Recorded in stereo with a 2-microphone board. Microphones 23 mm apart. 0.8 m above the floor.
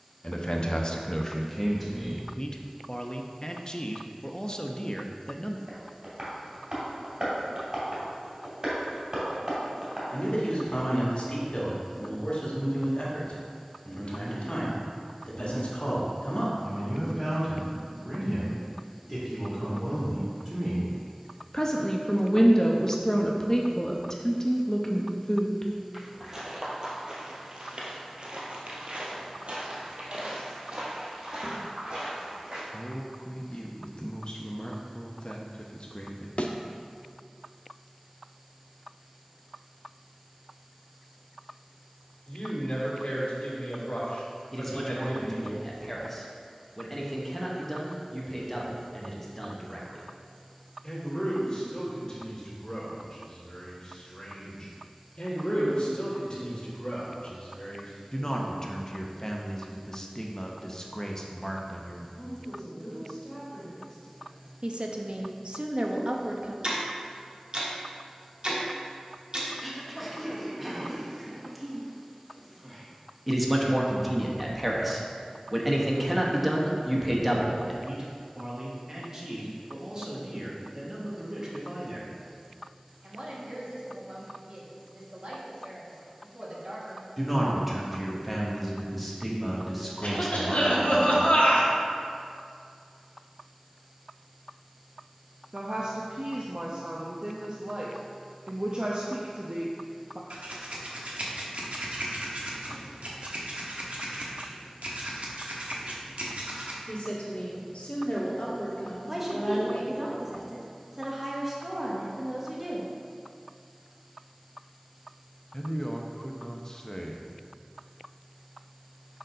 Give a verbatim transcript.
And a fantastic notion came to me. Wheat, barley, and cheese were also dear that none I knew that he was plowing up the steep hill when the horse was moving with effort, and from time to time the peasants called, "Come up!" And when you have found him, bring him, if he will come willingly, to me. Presently from a window was thrown a plateful of tempting-looking food. O great eagle with the most remarkable effect of his great wit. You never cared to give me a brush. It is much more convenient at Paris. When anything cannot be done, you pay double, and it is done directly. Kangaroo still continues to grow, which is very strange. Kangaroo still continues to grow, which is very... Do not return to your families with the stigma of disgrace marked on your... Uncle is a little stubborn, Mister He said to me, soon there will upward come... It is much more convenient at Paris. When anything cannot be done, you pay double, and wheat, barley, and cheese were also dear that none but the rich could buy there. And what an irresistible moment to give this delightful Paris before the darker moon. Do not return to your families with the stigma of disgrace marked. Thou hast appeased my son within this light, in which I speak to thee. He said to me, soon there will upward come... Why should we, who don't possess it, set a higher store on it than those who do? Henriot could not say.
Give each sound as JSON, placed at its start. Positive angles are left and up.
{"t": 0.2, "sound": "a man speaking", "side_deg": 40, "distance_m": 0.9}
{"t": 2.4, "sound": "a man speaking", "side_deg": 30, "distance_m": 0.5}
{"t": 5.7, "sound": "tapping", "side_deg": -40, "distance_m": 2.5}
{"t": 10.1, "sound": "a man speaking", "side_deg": 55, "distance_m": 1.6}
{"t": 16.6, "sound": "a man speaking", "side_deg": -15, "distance_m": 2.0}
{"t": 21.5, "sound": "a woman speaking", "side_deg": 30, "distance_m": 0.5}
{"t": 25.9, "sound": "footsteps", "side_deg": -15, "distance_m": 1.7}
{"t": 32.7, "sound": "a man speaking", "side_deg": 45, "distance_m": 0.6}
{"t": 36.4, "sound": "a thud", "side_deg": 70, "distance_m": 0.5}
{"t": 42.3, "sound": "a man speaking", "side_deg": 60, "distance_m": 2.0}
{"t": 44.5, "sound": "a man speaking", "side_deg": 15, "distance_m": 1.1}
{"t": 50.8, "sound": "a man speaking", "side_deg": 30, "distance_m": 2.5}
{"t": 55.2, "sound": "a man speaking", "side_deg": 45, "distance_m": 1.7}
{"t": 58.1, "sound": "a man speaking", "side_deg": 20, "distance_m": 0.7}
{"t": 62.2, "sound": "a woman speaking", "side_deg": 25, "distance_m": 2.5}
{"t": 64.6, "sound": "a woman speaking", "side_deg": -50, "distance_m": 0.7}
{"t": 66.6, "sound": "ticking", "side_deg": -35, "distance_m": 1.3}
{"t": 69.5, "sound": "throat clearing", "side_deg": -10, "distance_m": 1.0}
{"t": 73.3, "sound": "a man speaking", "side_deg": -5, "distance_m": 0.9}
{"t": 77.8, "sound": "a man speaking", "side_deg": -25, "distance_m": 1.3}
{"t": 83.0, "sound": "a woman speaking", "side_deg": -50, "distance_m": 1.6}
{"t": 87.2, "sound": "a man speaking", "side_deg": -5, "distance_m": 1.3}
{"t": 90.0, "sound": "a cough", "side_deg": 70, "distance_m": 1.6}
{"t": 95.5, "sound": "a woman speaking", "side_deg": -40, "distance_m": 0.6}
{"t": 100.3, "sound": "scissors", "side_deg": -75, "distance_m": 1.1}
{"t": 106.9, "sound": "a woman speaking", "side_deg": 65, "distance_m": 1.8}
{"t": 109.1, "sound": "a woman speaking", "side_deg": -10, "distance_m": 1.0}
{"t": 115.5, "sound": "a man speaking", "side_deg": 25, "distance_m": 0.6}